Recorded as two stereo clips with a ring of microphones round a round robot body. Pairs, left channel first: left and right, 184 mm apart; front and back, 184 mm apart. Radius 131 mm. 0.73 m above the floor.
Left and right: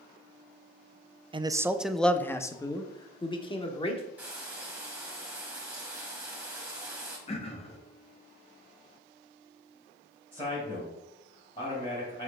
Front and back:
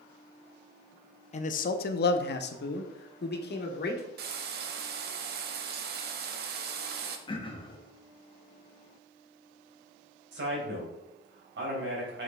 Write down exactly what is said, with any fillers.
And the Sultan loved Hassebu, who became a great... Side note, automatic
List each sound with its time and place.
1.3 s a man speaking: 35° right, 0.5 m; by 4.0 s 30° left, 1.6 m
4.2 s frying: 170° right, 0.7 m
7.3 s throat clearing: 50° left, 1.3 m
10.3 s a man speaking: 160° left, 3 m